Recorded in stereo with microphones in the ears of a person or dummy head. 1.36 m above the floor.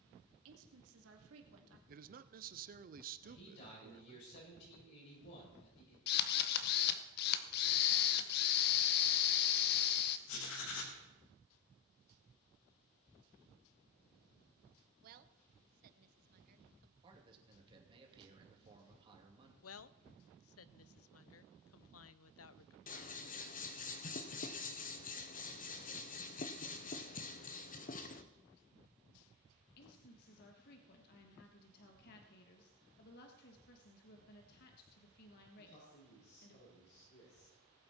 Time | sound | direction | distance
0.5 | a woman speaking | 80° right | 1.9 m
1.9 | a man speaking | 45° right (ahead or behind) | 0.5 m
3.2 | a man speaking | 65° left (ahead or behind) | 7.5 m
6.1 | a drill | 60° left (ahead or behind) | 0.9 m
10.3 | writing | 80° left | 1.9 m
15.0 | a woman speaking | 50° right (ahead or behind) | 0.9 m
17.0 | a man speaking | 30° right (ahead or behind) | 2.5 m
19.6 | a woman speaking | 75° left (ahead or behind) | 0.6 m
22.9 | scissors | 45° left (ahead or behind) | 0.8 m
29.8 | a woman speaking | 55° left (ahead or behind) | 1.4 m
35.6 | a man speaking | 55° left (ahead or behind) | 5 m